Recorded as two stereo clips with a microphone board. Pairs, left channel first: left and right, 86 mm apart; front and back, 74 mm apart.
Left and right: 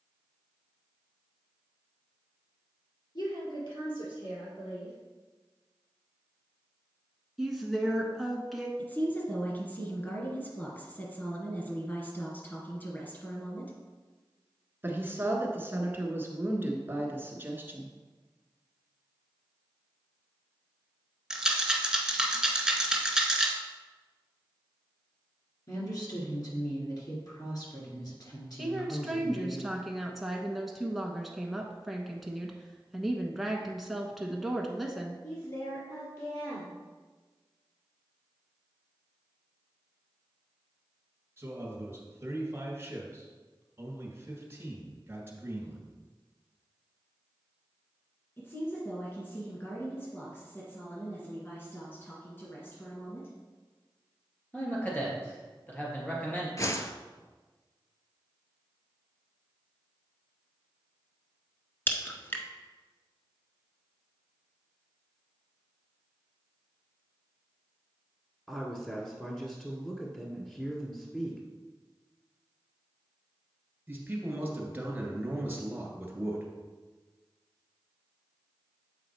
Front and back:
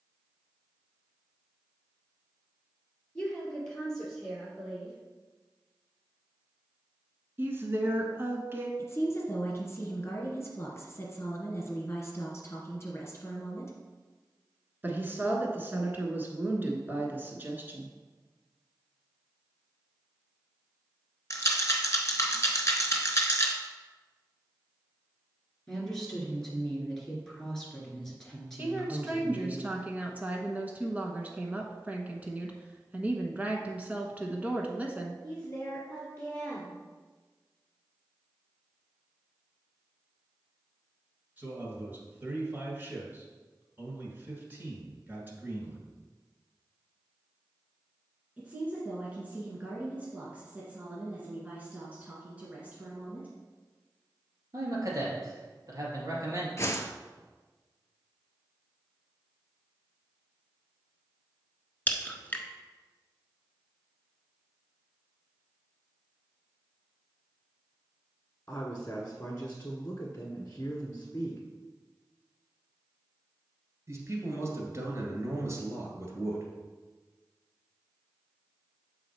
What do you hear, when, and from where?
3.1 s a woman speaking: 70° left, 2.5 m; by 5.0 s 90° left, 4.5 m
7.4 s a woman speaking: straight behind, 1.3 m
8.8 s a woman speaking: 35° left, 1.8 m
14.8 s a woman speaking: 135° right, 1.3 m
21.3 s a rattle: 10° right, 1.3 m
25.7 s a woman speaking: 80° left, 2 m
28.6 s a woman speaking: 175° right, 1.0 m
35.2 s a woman speaking: 60° left, 1.8 m
41.4 s a man speaking: 135° right, 1.7 m
48.4 s a woman speaking: 125° left, 1.7 m
54.5 s a man speaking: 160° left, 2.5 m
56.6 s a whoosh: 45° left, 0.5 m
61.9 s a crack: 45° left, 0.8 m
68.5 s a woman speaking: 20° left, 1.2 m
73.9 s a man speaking: 155° right, 1.9 m